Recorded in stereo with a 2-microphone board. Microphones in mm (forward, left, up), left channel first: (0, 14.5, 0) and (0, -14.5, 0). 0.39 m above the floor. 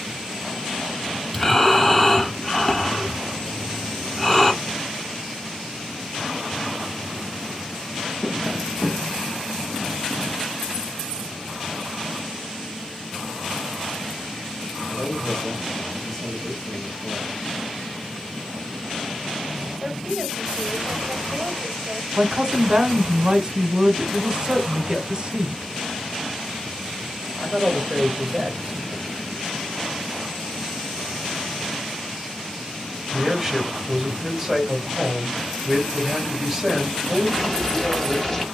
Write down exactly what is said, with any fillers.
My cousin Barrington writes me word that we will certainly get to sleep. I thought all the fairies were dead. The airship was in thin sight of home. It would have to descend only to the ground.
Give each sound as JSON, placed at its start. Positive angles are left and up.
{"t": 1.3, "sound": "breathing", "side_deg": 5, "distance_m": 0.6}
{"t": 8.2, "sound": "tapping", "side_deg": 15, "distance_m": 0.9}
{"t": 14.9, "sound": "a man speaking", "side_deg": 25, "distance_m": 1.2}
{"t": 19.8, "sound": "a woman speaking", "side_deg": -30, "distance_m": 1.0}
{"t": 22.2, "sound": "a woman speaking", "side_deg": -35, "distance_m": 1.1}
{"t": 27.4, "sound": "a man speaking", "side_deg": -30, "distance_m": 1.5}
{"t": 33.1, "sound": "a man speaking", "side_deg": -10, "distance_m": 1.8}
{"t": 37.3, "sound": "boiling", "side_deg": 20, "distance_m": 1.1}